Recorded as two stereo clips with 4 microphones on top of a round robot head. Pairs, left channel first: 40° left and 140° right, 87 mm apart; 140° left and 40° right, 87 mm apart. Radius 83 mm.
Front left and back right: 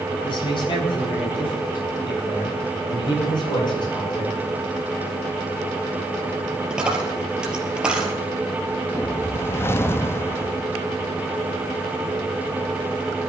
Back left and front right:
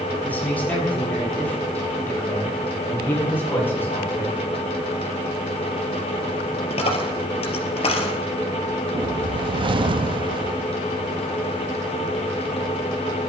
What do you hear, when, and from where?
0.2 s a man speaking: 70° left, 7.5 m; by 4.4 s 75° left, 10.5 m
6.7 s a dropped coin: 140° left, 3 m
8.9 s a whoosh: 25° right, 0.8 m